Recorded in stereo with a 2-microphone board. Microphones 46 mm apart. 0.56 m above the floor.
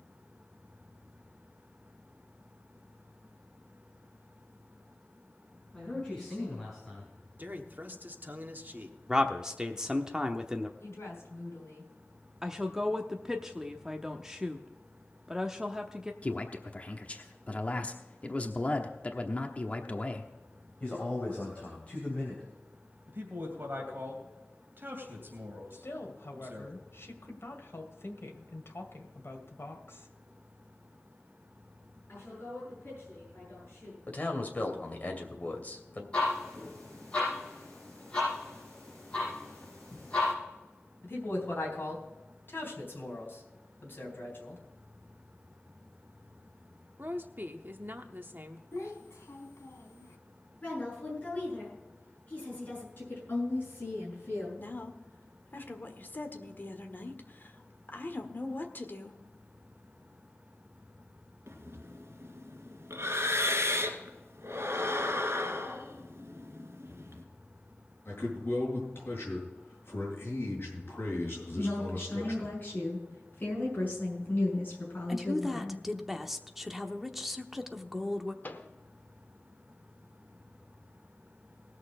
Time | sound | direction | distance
5.7 | a man speaking | 25° left (ahead or behind) | 5 m
7.4 | a man speaking | 40° right (ahead or behind) | 1.3 m
9.1 | a man speaking | 15° right (ahead or behind) | 0.9 m
10.8 | a woman speaking | 65° left (ahead or behind) | 5 m
12.4 | a woman speaking | 10° right (ahead or behind) | 0.8 m
16.2 | a man speaking | 30° left (ahead or behind) | 1.0 m
20.8 | a man speaking | 30° left (ahead or behind) | 3 m
23.1 | a man speaking | 50° right (ahead or behind) | 3 m
25.7 | a woman speaking | 65° left (ahead or behind) | 2 m
32.1 | a woman speaking | 55° left (ahead or behind) | 7.5 m
34.1 | a man speaking | 35° left (ahead or behind) | 2.5 m
36.1 | ticking | 25° left (ahead or behind) | 7 m
41.0 | a man speaking | 50° left (ahead or behind) | 4 m
47.0 | a woman speaking | 45° right (ahead or behind) | 0.8 m
48.7 | a child speaking | 80° left | 3.5 m
50.6 | a woman speaking | 30° left (ahead or behind) | 7 m
53.0 | a woman speaking | 50° left (ahead or behind) | 7.5 m
54.6 | a woman speaking | 45° left (ahead or behind) | 1.5 m
61.5 | breathing | 65° right (ahead or behind) | 2.0 m
68.0 | a man speaking | 50° left (ahead or behind) | 7 m
71.6 | a woman speaking | 40° left (ahead or behind) | 6.5 m
75.1 | a woman speaking | 5° right (ahead or behind) | 0.9 m
78.4 | a microwave | 45° left (ahead or behind) | 1.1 m